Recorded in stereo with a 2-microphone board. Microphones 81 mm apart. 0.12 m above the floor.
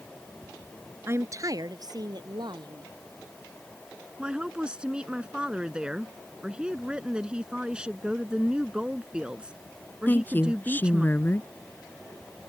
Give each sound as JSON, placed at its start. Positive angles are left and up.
{"t": 1.1, "sound": "a woman speaking", "side_deg": -30}
{"t": 4.2, "sound": "a woman speaking", "side_deg": -10}
{"t": 10.1, "sound": "a woman speaking", "side_deg": 25}